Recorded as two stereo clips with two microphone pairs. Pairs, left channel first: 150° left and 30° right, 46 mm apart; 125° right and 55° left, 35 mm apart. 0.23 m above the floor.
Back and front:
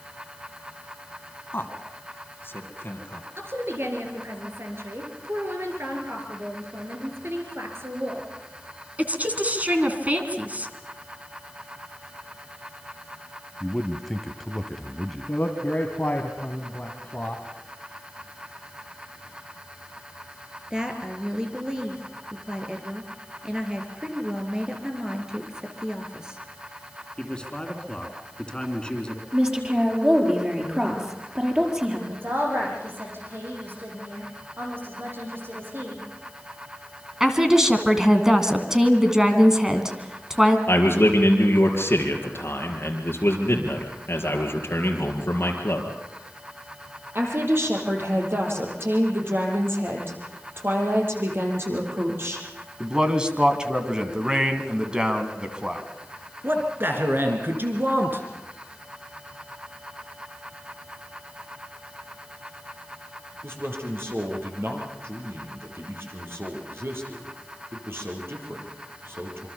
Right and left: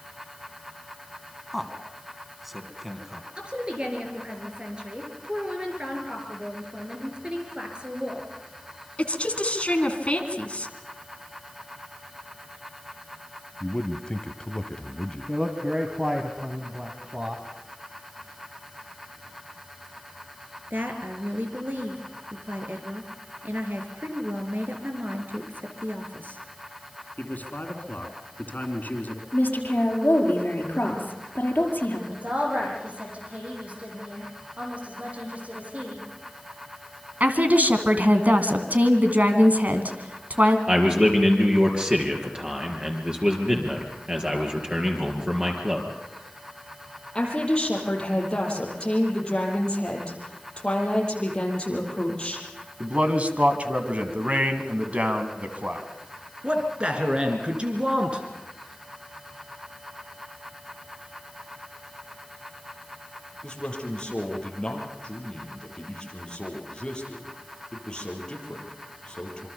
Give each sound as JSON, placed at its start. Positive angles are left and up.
{"t": 1.5, "sound": "a man speaking", "azimuth_deg": 140, "distance_m": 2.5}
{"t": 3.4, "sound": "a woman speaking", "azimuth_deg": 0, "distance_m": 4.5}
{"t": 9.0, "sound": "a woman speaking", "azimuth_deg": -80, "distance_m": 2.5}
{"t": 13.6, "sound": "a man speaking", "azimuth_deg": -125, "distance_m": 1.1}
{"t": 15.3, "sound": "a man speaking", "azimuth_deg": 110, "distance_m": 1.8}
{"t": 20.7, "sound": "a woman speaking", "azimuth_deg": 45, "distance_m": 3.5}
{"t": 27.2, "sound": "a man speaking", "azimuth_deg": -140, "distance_m": 2.5}
{"t": 29.3, "sound": "a woman speaking", "azimuth_deg": -95, "distance_m": 5.5}
{"t": 32.1, "sound": "a woman speaking", "azimuth_deg": 10, "distance_m": 8.5}
{"t": 37.2, "sound": "a woman speaking", "azimuth_deg": 50, "distance_m": 1.8}
{"t": 40.7, "sound": "a man speaking", "azimuth_deg": 115, "distance_m": 4.0}
{"t": 47.1, "sound": "a woman speaking", "azimuth_deg": -60, "distance_m": 5.5}
{"t": 52.8, "sound": "a man speaking", "azimuth_deg": 35, "distance_m": 2.0}
{"t": 56.4, "sound": "a man speaking", "azimuth_deg": 5, "distance_m": 3.0}
{"t": 63.4, "sound": "a man speaking", "azimuth_deg": -60, "distance_m": 6.0}